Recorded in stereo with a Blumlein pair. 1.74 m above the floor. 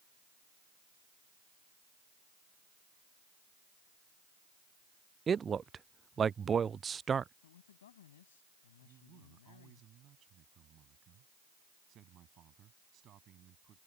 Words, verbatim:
It looked like boiled starch. With the governess. You were always a matchmaker, Monica, said my father, stopping and put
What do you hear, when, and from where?
5.3 s a man speaking: 20° right
7.4 s a man speaking: 60° left
8.8 s a man speaking: 30° right